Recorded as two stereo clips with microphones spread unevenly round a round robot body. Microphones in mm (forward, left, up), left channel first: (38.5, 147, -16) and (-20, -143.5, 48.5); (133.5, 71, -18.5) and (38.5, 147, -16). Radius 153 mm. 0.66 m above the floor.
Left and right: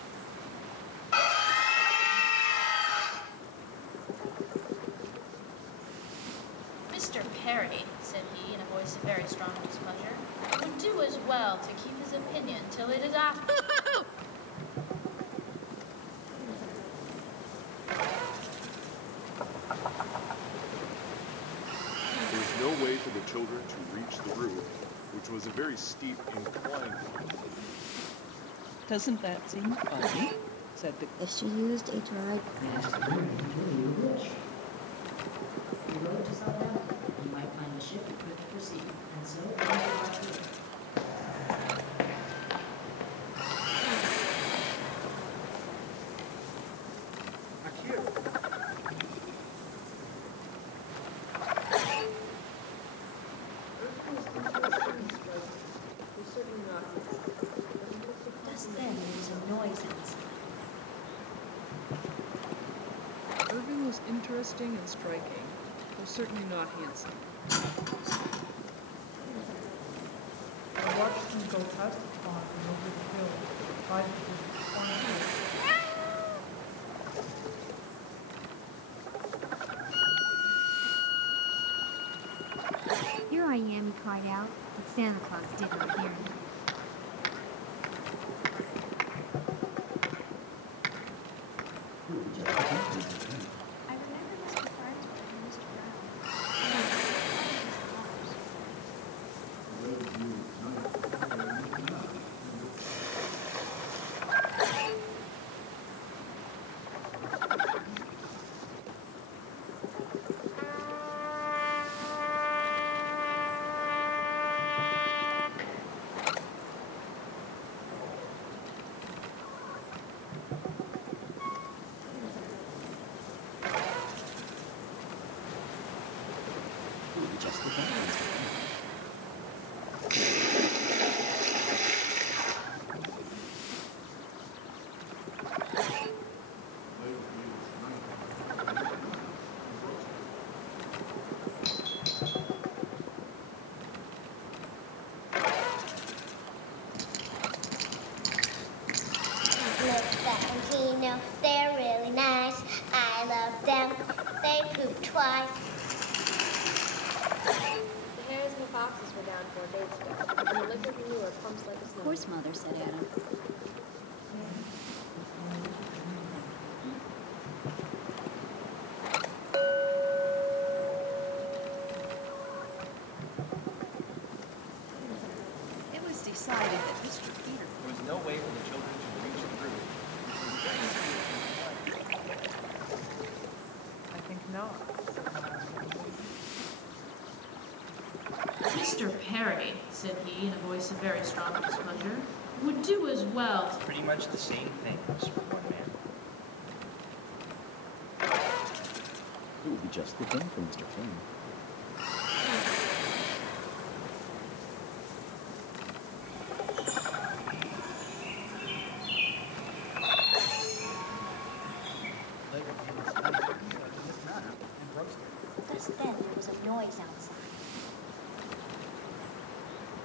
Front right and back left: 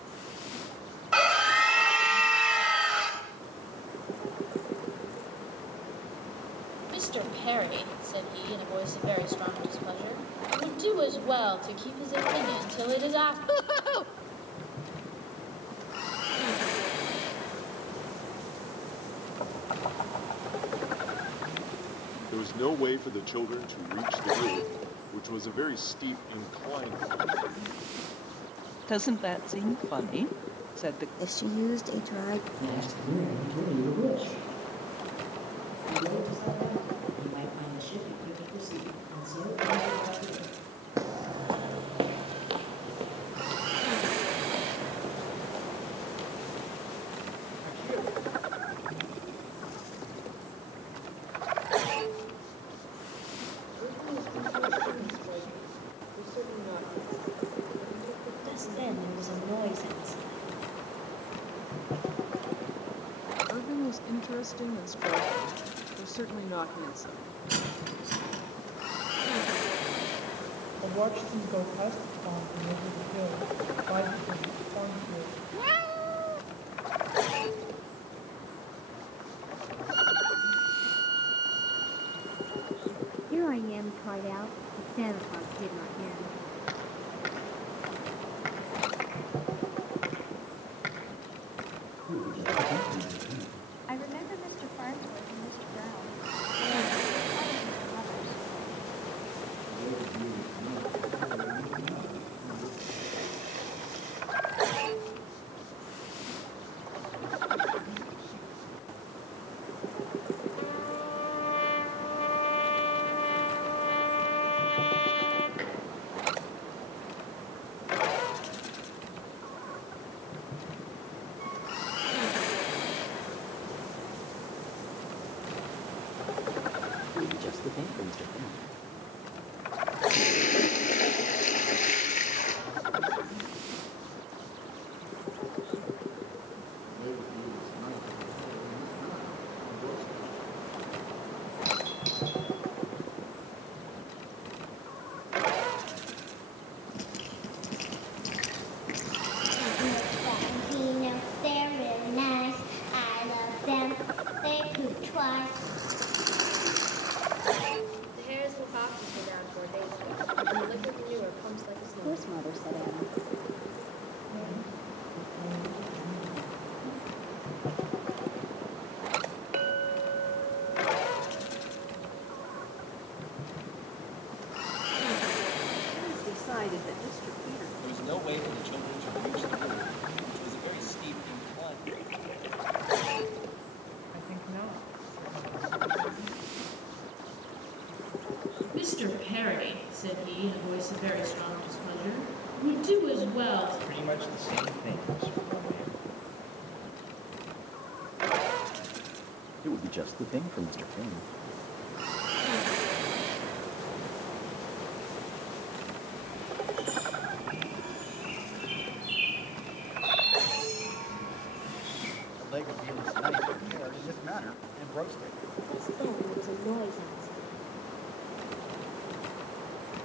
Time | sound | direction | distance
1.1 | a scream | 60° left | 4 m
6.9 | a woman speaking | 95° left | 3.5 m
13.5 | laughter | 55° right | 0.7 m
19.4 | knocking | 5° right | 3 m
22.3 | a man speaking | 5° left | 1.4 m
28.9 | a woman speaking | 40° left | 0.9 m
31.2 | a woman speaking | 15° right | 0.8 m
32.6 | a man speaking | 105° left | 9.5 m
35.9 | a man speaking | 145° left | 8 m
41.0 | footsteps | 80° left | 1.2 m
47.6 | a man speaking | 165° right | 2.5 m
53.8 | a woman speaking | 135° left | 2.5 m
58.5 | a woman speaking | 120° left | 3.5 m
63.5 | a woman speaking | 50° right | 0.9 m
67.5 | cutlery clinking | 160° left | 4.5 m
70.8 | a woman speaking | 120° left | 3 m
75.5 | a cat meowing | 85° left | 0.7 m
79.9 | a violin | 85° left | 4.5 m
83.3 | a woman speaking | 115° right | 0.5 m
86.7 | hammering | 135° right | 3 m
92.1 | a man speaking | straight behind | 6 m
93.9 | a woman speaking | 40° left | 4.5 m
99.7 | a man speaking | 120° left | 8.5 m
102.8 | a splash | 175° left | 4 m
104.3 | a piano | 90° right | 2.5 m
110.6 | a trumpet | 5° right | 3 m
115.6 | dishes clattering | 60° left | 6.5 m
121.4 | a flute | 165° left | 5.5 m
127.2 | a man speaking | 125° right | 1.7 m
130.1 | a splash | 40° right | 2 m
136.9 | a man speaking | 95° left | 7.5 m
141.7 | a doorbell | 145° left | 7.5 m
146.9 | dripping | 85° right | 2.5 m
149.8 | singing | 110° right | 2 m
155.6 | a bird | 80° left | 7 m
158.2 | a woman speaking | 150° left | 3 m
161.8 | a woman speaking | 150° right | 0.8 m
164.3 | a woman speaking | 130° left | 8.5 m
169.5 | a clink | 175° left | 0.9 m
175.9 | a woman speaking | 120° right | 1.7 m
177.8 | a man speaking | 5° right | 4 m
181.9 | a splash | 90° right | 0.9 m
184.1 | a woman speaking | 165° left | 2.5 m
188.7 | a woman speaking | 165° left | 6.5 m
193.9 | a man speaking | 95° right | 3.5 m
199.6 | a man speaking | 80° left | 1.0 m
206.2 | a bird | 170° left | 10 m
212.4 | a man speaking | 45° left | 3 m
215.7 | a woman speaking | 100° right | 2.5 m